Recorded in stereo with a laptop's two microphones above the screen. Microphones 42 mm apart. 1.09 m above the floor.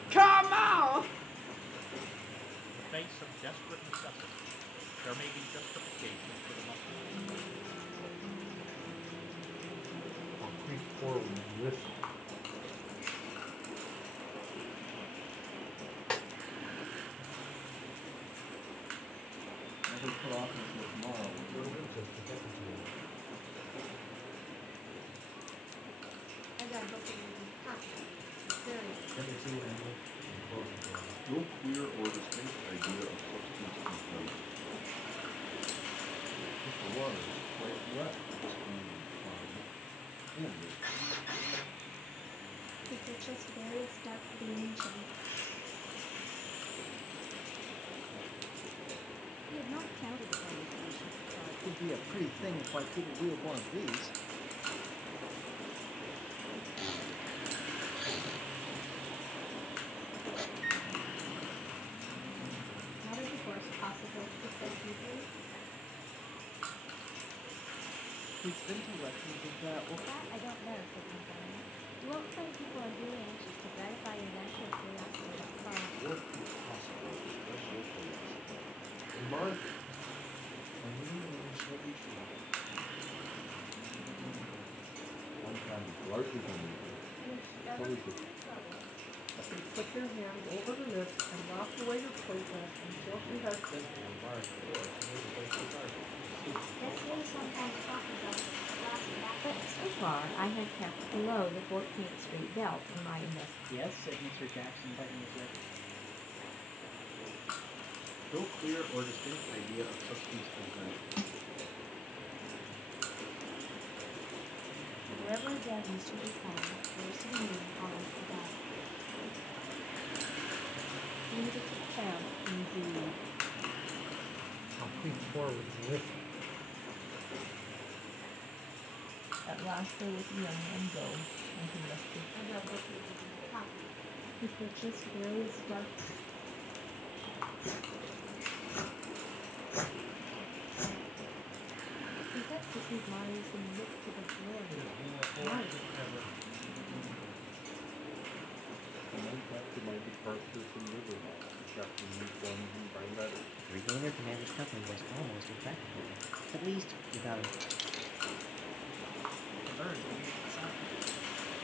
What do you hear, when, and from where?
0.1 s a shout: 25° right (ahead or behind), 0.9 m
2.7 s a man speaking: 25° left (ahead or behind), 0.8 m
6.8 s a guitar: 60° left (ahead or behind), 2 m
10.4 s a man speaking: 30° right (ahead or behind), 0.9 m
16.1 s a snare drum: 20° left (ahead or behind), 1.0 m
19.9 s a man speaking: 30° right (ahead or behind), 1.3 m
21.5 s a man speaking: 60° left (ahead or behind), 3.5 m
26.6 s a woman speaking: 10° right (ahead or behind), 1.7 m
29.1 s a man speaking: 30° left (ahead or behind), 1.9 m
31.3 s a man speaking: 35° left (ahead or behind), 1.2 m
36.6 s a man speaking: 45° left (ahead or behind), 1.1 m
40.8 s a drill: 50° left (ahead or behind), 2 m
42.9 s a woman speaking: 10° left (ahead or behind), 0.9 m
45.2 s laughter: 65° left (ahead or behind), 3 m
49.5 s a woman speaking: 5° left (ahead or behind), 0.5 m
51.6 s a man speaking: 5° left (ahead or behind), 0.7 m
56.8 s a squeak: 15° left (ahead or behind), 1.5 m
60.6 s a microwave: 5° right (ahead or behind), 0.9 m
63.0 s a woman speaking: 55° left (ahead or behind), 4 m
68.4 s a woman speaking: 5° left (ahead or behind), 0.9 m
70.1 s a woman speaking: 30° left (ahead or behind), 0.8 m
76.0 s a man speaking: 35° left (ahead or behind), 3.5 m
80.8 s a man speaking: 20° right (ahead or behind), 1.3 m
85.4 s a man speaking: 65° left (ahead or behind), 1.6 m
87.2 s a woman speaking: 50° left (ahead or behind), 4.5 m
89.4 s a woman speaking: 65° left (ahead or behind), 3 m
93.7 s a man speaking: 20° right (ahead or behind), 1.3 m
96.8 s a woman speaking: 65° left (ahead or behind), 2.5 m
99.4 s a woman speaking: 70° left (ahead or behind), 1.2 m
103.7 s a man speaking: 65° left (ahead or behind), 1.5 m
108.3 s a man speaking: 30° left (ahead or behind), 1.5 m
111.2 s crushing: 30° left (ahead or behind), 2.5 m
115.2 s a woman speaking: 15° right (ahead or behind), 0.8 m
121.3 s a woman speaking: 55° right (ahead or behind), 0.5 m
124.8 s a man speaking: 60° right (ahead or behind), 0.6 m
129.4 s a woman speaking: 65° right (ahead or behind), 0.8 m
132.3 s a woman speaking: 85° left, 1.8 m
134.4 s a woman speaking: 60° left (ahead or behind), 1.2 m
136.0 s a whoosh: 55° left (ahead or behind), 1.1 m
142.3 s a woman speaking: 65° left (ahead or behind), 1.4 m
144.7 s a man speaking: 45° right (ahead or behind), 0.9 m
149.1 s a man speaking: 60° left (ahead or behind), 1.2 m
153.7 s a man speaking: 30° right (ahead or behind), 0.5 m
157.6 s a dropped coin: 5° right (ahead or behind), 0.5 m
159.7 s a man speaking: 20° right (ahead or behind), 1.5 m